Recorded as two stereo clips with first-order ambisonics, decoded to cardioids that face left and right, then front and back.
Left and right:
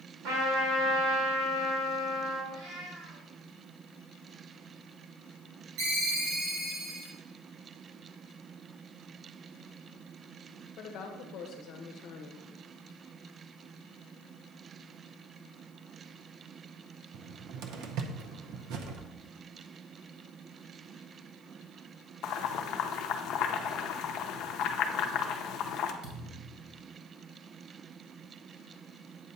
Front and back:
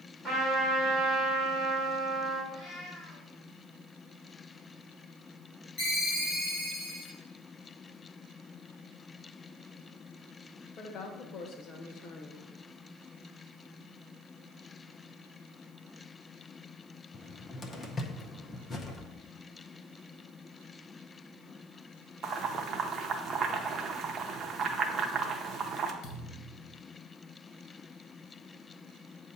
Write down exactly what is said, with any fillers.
What about the forces on return?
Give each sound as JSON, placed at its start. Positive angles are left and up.
{"t": 0.2, "sound": "a trumpet", "azimuth_deg": -80, "distance_m": 3.0}
{"t": 2.5, "sound": "a cat meowing", "azimuth_deg": -80, "distance_m": 3.0}
{"t": 5.8, "sound": "a ringtone", "azimuth_deg": -55, "distance_m": 2.5}
{"t": 10.8, "sound": "a woman speaking", "azimuth_deg": 50, "distance_m": 1.0}
{"t": 17.1, "sound": "a cupboard door", "azimuth_deg": -70, "distance_m": 0.6}
{"t": 22.2, "sound": "boiling", "azimuth_deg": 120, "distance_m": 0.6}
{"t": 26.0, "sound": "a thud", "azimuth_deg": -45, "distance_m": 2.0}